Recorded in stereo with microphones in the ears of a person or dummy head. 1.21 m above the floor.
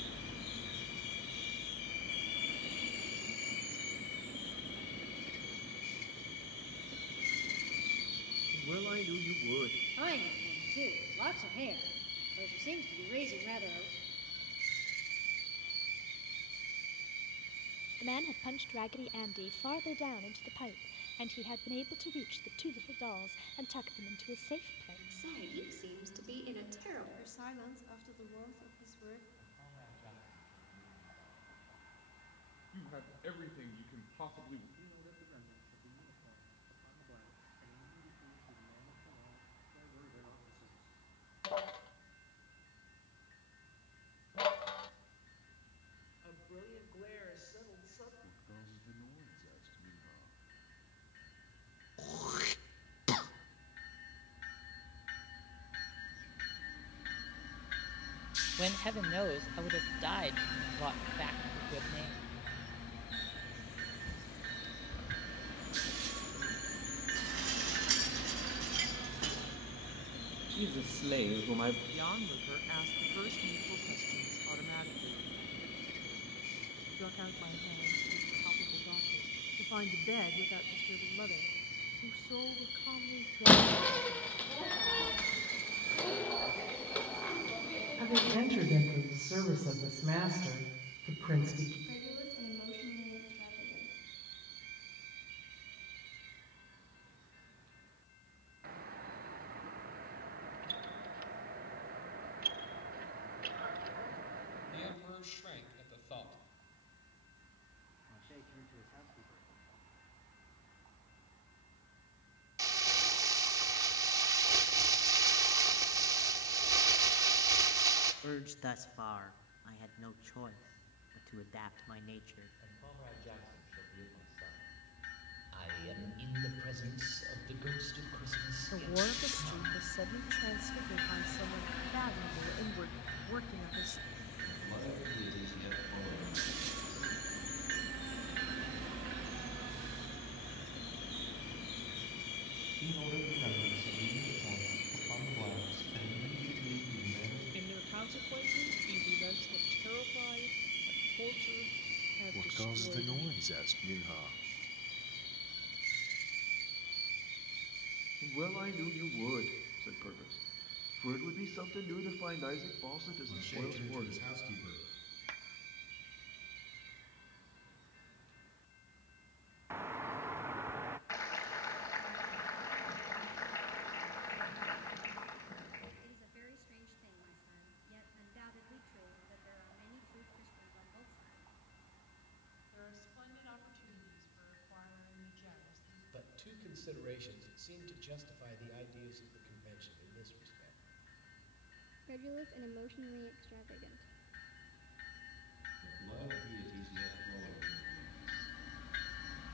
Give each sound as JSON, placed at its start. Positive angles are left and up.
{"t": 8.5, "sound": "a man speaking", "side_deg": -75, "distance_m": 1.5}
{"t": 10.0, "sound": "a woman speaking", "side_deg": -50, "distance_m": 2.5}
{"t": 18.0, "sound": "a woman speaking", "side_deg": 30, "distance_m": 0.5}
{"t": 25.0, "sound": "a woman speaking", "side_deg": -80, "distance_m": 5.0}
{"t": 27.2, "sound": "a woman speaking", "side_deg": 55, "distance_m": 3.0}
{"t": 29.4, "sound": "a man speaking", "side_deg": 5, "distance_m": 9.5}
{"t": 32.7, "sound": "a man speaking", "side_deg": 45, "distance_m": 2.0}
{"t": 34.8, "sound": "a man speaking", "side_deg": -75, "distance_m": 2.5}
{"t": 41.4, "sound": "dishes clattering", "side_deg": 20, "distance_m": 0.6}
{"t": 46.2, "sound": "a woman speaking", "side_deg": 45, "distance_m": 4.0}
{"t": 48.2, "sound": "a man speaking", "side_deg": 45, "distance_m": 1.6}
{"t": 52.0, "sound": "throat clearing", "side_deg": 70, "distance_m": 0.7}
{"t": 58.6, "sound": "a man speaking", "side_deg": -15, "distance_m": 0.8}
{"t": 64.1, "sound": "a bird", "side_deg": 15, "distance_m": 1.4}
{"t": 67.2, "sound": "dishes clattering", "side_deg": -80, "distance_m": 6.0}
{"t": 70.5, "sound": "a man speaking", "side_deg": -30, "distance_m": 2.0}
{"t": 71.9, "sound": "a woman speaking", "side_deg": -80, "distance_m": 0.9}
{"t": 77.0, "sound": "a woman speaking", "side_deg": 60, "distance_m": 1.5}
{"t": 83.5, "sound": "a door slam", "side_deg": 5, "distance_m": 0.6}
{"t": 88.0, "sound": "a woman speaking", "side_deg": -25, "distance_m": 5.0}
{"t": 91.9, "sound": "a woman speaking", "side_deg": 65, "distance_m": 7.0}
{"t": 98.6, "sound": "a doorbell", "side_deg": -50, "distance_m": 1.4}
{"t": 104.7, "sound": "a man speaking", "side_deg": 35, "distance_m": 6.0}
{"t": 108.1, "sound": "a man speaking", "side_deg": -10, "distance_m": 3.5}
{"t": 112.6, "sound": "crumpling", "side_deg": -25, "distance_m": 2.0}
{"t": 118.2, "sound": "a man speaking", "side_deg": 65, "distance_m": 1.3}
{"t": 122.6, "sound": "a man speaking", "side_deg": 40, "distance_m": 6.5}
{"t": 125.5, "sound": "a man speaking", "side_deg": -50, "distance_m": 5.5}
{"t": 128.7, "sound": "a woman speaking", "side_deg": 70, "distance_m": 1.0}
{"t": 134.4, "sound": "a man speaking", "side_deg": 90, "distance_m": 10.0}
{"t": 142.8, "sound": "a man speaking", "side_deg": 10, "distance_m": 7.5}
{"t": 147.5, "sound": "a woman speaking", "side_deg": -40, "distance_m": 1.1}
{"t": 152.3, "sound": "a man speaking", "side_deg": -20, "distance_m": 1.2}
{"t": 158.2, "sound": "a man speaking", "side_deg": 0, "distance_m": 2.5}
{"t": 163.3, "sound": "a man speaking", "side_deg": -60, "distance_m": 9.0}
{"t": 165.3, "sound": "a clap", "side_deg": -45, "distance_m": 1.6}
{"t": 169.7, "sound": "a doorbell", "side_deg": -15, "distance_m": 0.7}
{"t": 171.1, "sound": "a clap", "side_deg": 10, "distance_m": 5.5}
{"t": 176.0, "sound": "a woman speaking", "side_deg": -50, "distance_m": 2.5}
{"t": 182.7, "sound": "a woman speaking", "side_deg": 85, "distance_m": 7.5}
{"t": 186.1, "sound": "a man speaking", "side_deg": -60, "distance_m": 4.5}
{"t": 192.1, "sound": "a woman speaking", "side_deg": -50, "distance_m": 0.6}
{"t": 195.8, "sound": "a man speaking", "side_deg": -60, "distance_m": 9.5}